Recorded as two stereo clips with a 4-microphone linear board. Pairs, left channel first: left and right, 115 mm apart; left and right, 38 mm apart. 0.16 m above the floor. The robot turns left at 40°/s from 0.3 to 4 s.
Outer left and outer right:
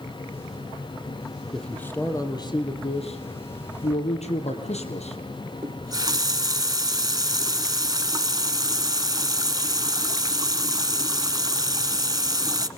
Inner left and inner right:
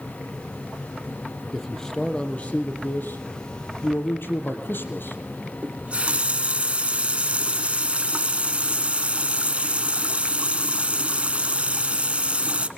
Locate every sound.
1.5 s a man speaking: 175° left, 4 m; by 5.2 s 75° left, 4 m
5.6 s a running tap: 35° right (ahead or behind), 1.0 m